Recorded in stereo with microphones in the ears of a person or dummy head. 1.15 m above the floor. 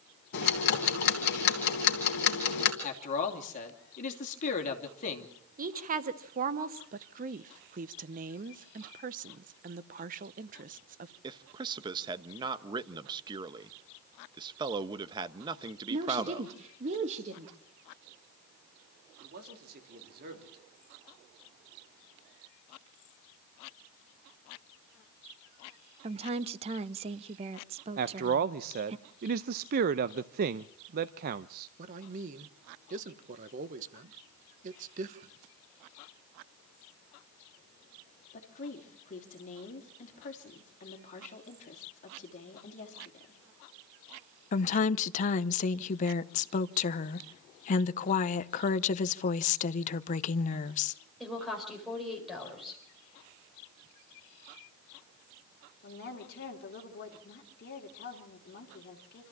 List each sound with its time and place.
0.3 s ticking: 50° left (ahead or behind), 1.8 m
2.8 s a man speaking: 50° left (ahead or behind), 2.5 m
5.6 s a woman speaking: 50° right (ahead or behind), 1.2 m
6.9 s a woman speaking: 45° right (ahead or behind), 0.6 m
11.2 s a man speaking: 20° right (ahead or behind), 0.8 m
15.9 s a woman speaking: 35° right (ahead or behind), 1.6 m
19.2 s a man speaking: 50° right (ahead or behind), 3 m
26.0 s a woman speaking: 30° right (ahead or behind), 0.6 m
28.0 s a man speaking: 45° right (ahead or behind), 0.5 m
31.8 s a man speaking: 40° right (ahead or behind), 0.9 m
38.3 s a woman speaking: 45° left (ahead or behind), 3 m
44.5 s a woman speaking: 45° left (ahead or behind), 0.6 m
51.2 s a woman speaking: 5° left (ahead or behind), 4 m
55.8 s a woman speaking: 60° left (ahead or behind), 2.5 m